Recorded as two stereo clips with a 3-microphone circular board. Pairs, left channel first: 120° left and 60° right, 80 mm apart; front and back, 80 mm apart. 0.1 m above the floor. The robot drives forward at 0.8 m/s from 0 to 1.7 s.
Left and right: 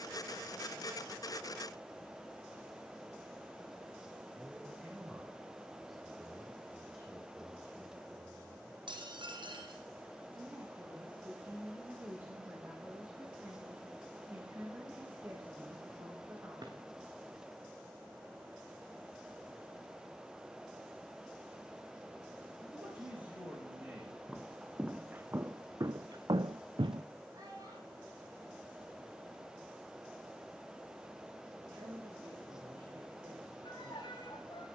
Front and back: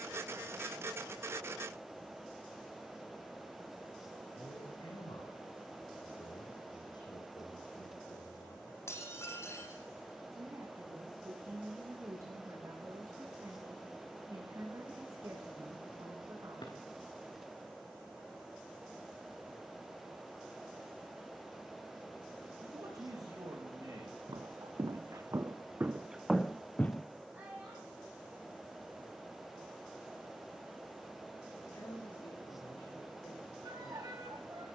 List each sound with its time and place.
4.4 s a man speaking: 30° left, 5 m
8.9 s dishes clattering: 55° right, 2.5 m
10.3 s a woman speaking: 130° right, 7.5 m
16.6 s a drawer: 25° right, 3 m
22.6 s a man speaking: 135° right, 8 m
24.3 s footsteps: 145° right, 1.4 m; by 27.0 s 70° right, 1.1 m
27.3 s a child speaking: 110° right, 3.5 m
31.6 s a man speaking: 20° right, 9.5 m
33.6 s a violin: 140° left, 5 m